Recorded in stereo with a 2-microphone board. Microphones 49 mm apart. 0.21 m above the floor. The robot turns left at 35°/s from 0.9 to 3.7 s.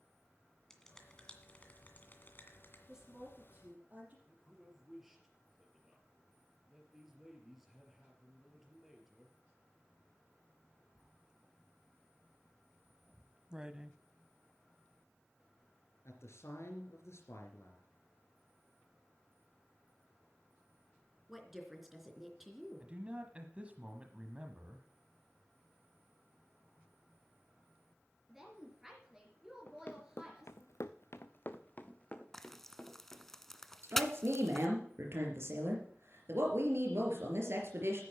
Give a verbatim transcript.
This multitude under you could have wished, Helena, that these ladies had happened a little later. Writing. At the sign of the spyglass. What difference does it make to you? I do not at this moment remember. Then, frankly, your Royal Highness. Strikes me, ma'am, returned the sailor, that what we need most on this expedition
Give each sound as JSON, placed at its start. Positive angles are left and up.
{"t": 0.7, "sound": "a finger snap", "side_deg": 10, "distance_m": 2.0}
{"t": 2.9, "sound": "a woman speaking", "side_deg": -10, "distance_m": 5.5}
{"t": 4.3, "sound": "a man speaking", "side_deg": -10, "distance_m": 4.0}
{"t": 10.9, "sound": "writing", "side_deg": -20, "distance_m": 0.8}
{"t": 16.1, "sound": "a man speaking", "side_deg": 70, "distance_m": 3.0}
{"t": 21.3, "sound": "a woman speaking", "side_deg": -5, "distance_m": 3.0}
{"t": 22.8, "sound": "a man speaking", "side_deg": -25, "distance_m": 1.4}
{"t": 28.3, "sound": "a woman speaking", "side_deg": -5, "distance_m": 3.5}
{"t": 29.7, "sound": "running footsteps", "side_deg": 35, "distance_m": 1.4}
{"t": 32.3, "sound": "frying", "side_deg": 10, "distance_m": 0.7}
{"t": 33.8, "sound": "a woman speaking", "side_deg": -60, "distance_m": 4.0}